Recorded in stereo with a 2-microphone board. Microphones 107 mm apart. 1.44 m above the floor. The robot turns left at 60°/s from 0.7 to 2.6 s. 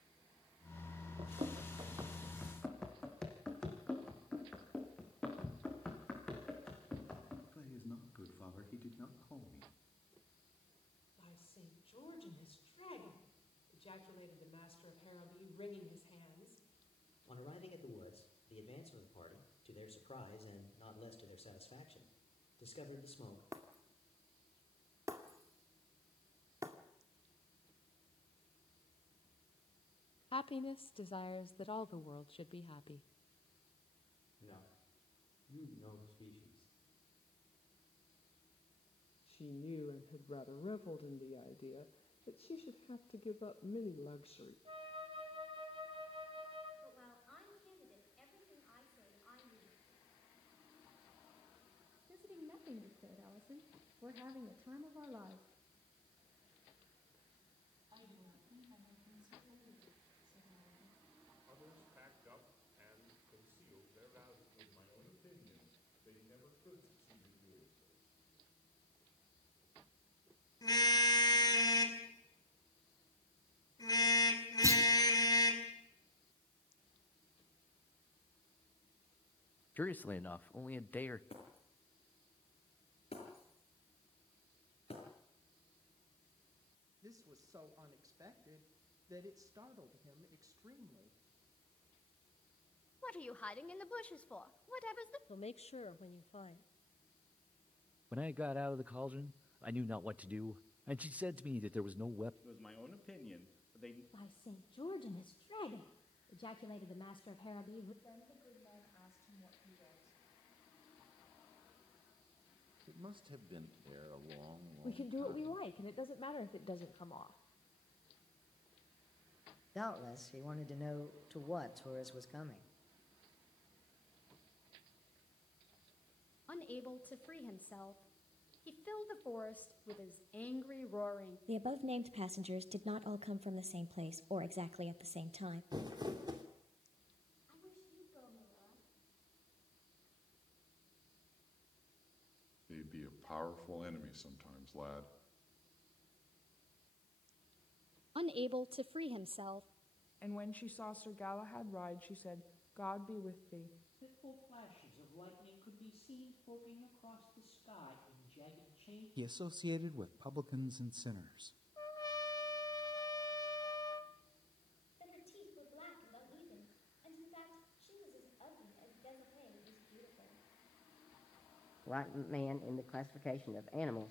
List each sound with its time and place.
1.2 s running footsteps: 60° right (ahead or behind), 3 m; by 7.4 s 10° left (ahead or behind), 6 m
7.5 s a man speaking: 20° left (ahead or behind), 3 m
11.2 s a woman speaking: 60° left (ahead or behind), 6 m
17.3 s a man speaking: 70° left (ahead or behind), 4 m
23.5 s breaking glass: 30° right (ahead or behind), 2 m
30.3 s a woman speaking: 55° left (ahead or behind), 1.0 m
34.4 s a man speaking: 50° left (ahead or behind), 4.5 m
39.3 s a woman speaking: 65° left (ahead or behind), 1.2 m
44.6 s a flute: 55° right (ahead or behind), 3 m
46.8 s a woman speaking: 5° left (ahead or behind), 6.5 m
52.1 s a woman speaking: 20° right (ahead or behind), 2.5 m
57.9 s a woman speaking: 45° right (ahead or behind), 9.5 m
61.5 s a man speaking: 20° right (ahead or behind), 6 m
64.5 s a man speaking: 25° left (ahead or behind), 7.5 m
70.6 s a car horn: 35° left (ahead or behind), 3 m
74.6 s a clunk: 30° right (ahead or behind), 2.5 m
79.8 s a man speaking: 15° left (ahead or behind), 0.8 m
81.3 s breaking glass: 65° left (ahead or behind), 6.5 m
87.0 s a woman speaking: 30° right (ahead or behind), 2.0 m
93.0 s a woman speaking: 10° left (ahead or behind), 1.1 m
95.3 s a woman speaking: 80° left, 0.8 m
98.1 s a man speaking: 15° right (ahead or behind), 0.6 m
102.4 s a man speaking: 5° left (ahead or behind), 2.5 m
104.1 s a woman speaking: 50° left (ahead or behind), 1.5 m
108.0 s a woman speaking: 25° left (ahead or behind), 7 m
112.9 s a man speaking: 50° right (ahead or behind), 1.8 m
114.8 s a woman speaking: 55° left (ahead or behind), 1.0 m
119.8 s a man speaking: centre (ahead or behind), 1.5 m
126.5 s a woman speaking: 15° left (ahead or behind), 1.9 m
131.5 s a woman speaking: 75° right (ahead or behind), 1.2 m
135.7 s crumpling: 40° right (ahead or behind), 2.5 m
137.5 s a woman speaking: 25° left (ahead or behind), 8.5 m
142.7 s a man speaking: 5° left (ahead or behind), 2 m
148.2 s a woman speaking: 60° right (ahead or behind), 0.6 m
150.2 s a woman speaking: 15° left (ahead or behind), 1.2 m
154.0 s a man speaking: 65° left (ahead or behind), 4 m
159.2 s a man speaking: 45° right (ahead or behind), 0.9 m
161.8 s a trumpet: 35° left (ahead or behind), 1.5 m
165.0 s a woman speaking: 75° left (ahead or behind), 6.5 m
171.9 s a man speaking: 10° left (ahead or behind), 0.9 m